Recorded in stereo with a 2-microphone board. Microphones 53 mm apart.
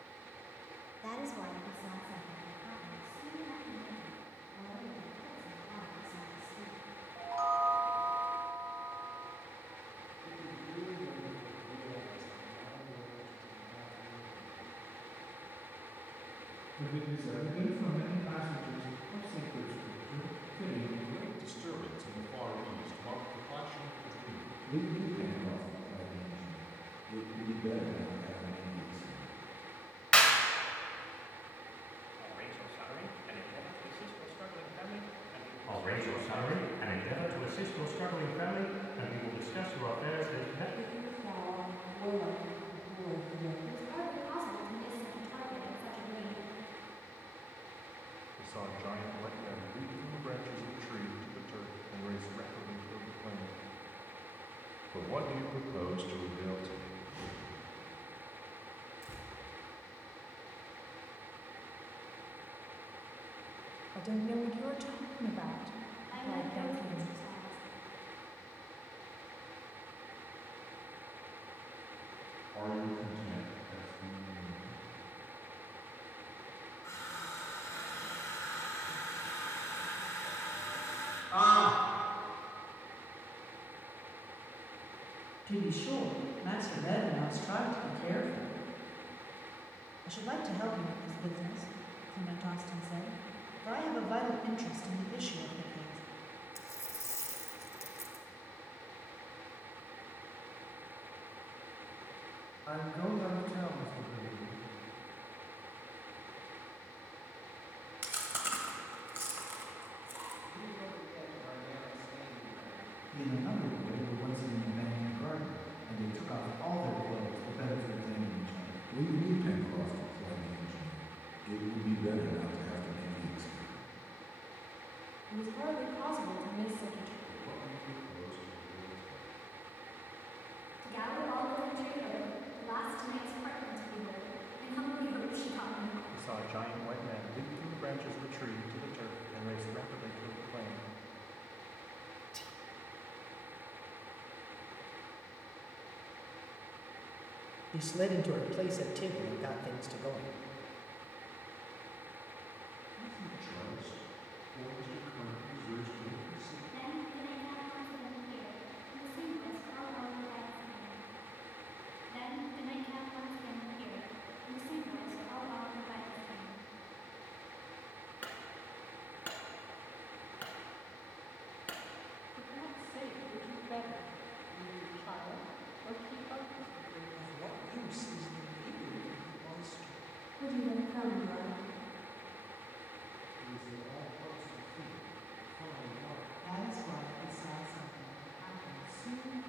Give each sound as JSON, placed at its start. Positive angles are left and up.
{"t": 1.0, "sound": "a woman speaking", "side_deg": 5, "distance_m": 0.9}
{"t": 7.2, "sound": "a chime", "side_deg": -70, "distance_m": 0.9}
{"t": 10.2, "sound": "a man speaking", "side_deg": 15, "distance_m": 1.8}
{"t": 16.8, "sound": "a man speaking", "side_deg": 30, "distance_m": 2.5}
{"t": 21.0, "sound": "a man speaking", "side_deg": -20, "distance_m": 1.1}
{"t": 24.7, "sound": "a man speaking", "side_deg": -35, "distance_m": 2.0}
{"t": 30.1, "sound": "a clap", "side_deg": 20, "distance_m": 1.2}
{"t": 32.2, "sound": "a man speaking", "side_deg": -30, "distance_m": 1.2}
{"t": 35.7, "sound": "a man speaking", "side_deg": 60, "distance_m": 1.8}
{"t": 40.8, "sound": "a woman speaking", "side_deg": -30, "distance_m": 1.8}
{"t": 43.6, "sound": "a woman speaking", "side_deg": 10, "distance_m": 3.0}
{"t": 48.4, "sound": "a man speaking", "side_deg": -30, "distance_m": 1.0}
{"t": 54.9, "sound": "a man speaking", "side_deg": -25, "distance_m": 1.0}
{"t": 57.0, "sound": "a whoosh", "side_deg": -40, "distance_m": 2.0}
{"t": 59.0, "sound": "tearing paper", "side_deg": 5, "distance_m": 3.0}
{"t": 64.0, "sound": "a woman speaking", "side_deg": -10, "distance_m": 0.9}
{"t": 66.1, "sound": "a woman speaking", "side_deg": 20, "distance_m": 2.0}
{"t": 72.5, "sound": "a man speaking", "side_deg": -45, "distance_m": 2.0}
{"t": 76.8, "sound": "crushing", "side_deg": 65, "distance_m": 1.7}
{"t": 81.3, "sound": "a scream", "side_deg": 40, "distance_m": 1.4}
{"t": 85.5, "sound": "a woman speaking", "side_deg": 50, "distance_m": 1.3}
{"t": 90.1, "sound": "a woman speaking", "side_deg": -15, "distance_m": 1.2}
{"t": 96.5, "sound": "a dropped coin", "side_deg": 75, "distance_m": 0.8}
{"t": 102.7, "sound": "a man speaking", "side_deg": 40, "distance_m": 1.2}
{"t": 108.0, "sound": "chewing", "side_deg": -45, "distance_m": 1.2}
{"t": 110.5, "sound": "a man speaking", "side_deg": -45, "distance_m": 1.9}
{"t": 113.1, "sound": "a man speaking", "side_deg": 30, "distance_m": 2.0}
{"t": 118.9, "sound": "a man speaking", "side_deg": -45, "distance_m": 2.5}
{"t": 125.3, "sound": "a woman speaking", "side_deg": -35, "distance_m": 1.5}
{"t": 127.3, "sound": "a man speaking", "side_deg": -55, "distance_m": 2.5}
{"t": 130.8, "sound": "a woman speaking", "side_deg": 45, "distance_m": 2.5}
{"t": 136.1, "sound": "a man speaking", "side_deg": -35, "distance_m": 1.0}
{"t": 142.3, "sound": "whispering", "side_deg": 10, "distance_m": 0.8}
{"t": 147.7, "sound": "a man speaking", "side_deg": 5, "distance_m": 0.9}
{"t": 153.0, "sound": "a man speaking", "side_deg": 5, "distance_m": 3.5}
{"t": 156.7, "sound": "a woman speaking", "side_deg": 35, "distance_m": 3.0}
{"t": 162.1, "sound": "a woman speaking", "side_deg": -5, "distance_m": 2.0}
{"t": 168.2, "sound": "a clunk", "side_deg": 30, "distance_m": 1.1}
{"t": 172.4, "sound": "a woman speaking", "side_deg": 30, "distance_m": 1.0}
{"t": 177.2, "sound": "a woman speaking", "side_deg": -5, "distance_m": 1.3}
{"t": 180.4, "sound": "a woman speaking", "side_deg": -60, "distance_m": 2.5}
{"t": 183.4, "sound": "a man speaking", "side_deg": -25, "distance_m": 3.0}
{"t": 186.4, "sound": "a woman speaking", "side_deg": 40, "distance_m": 3.0}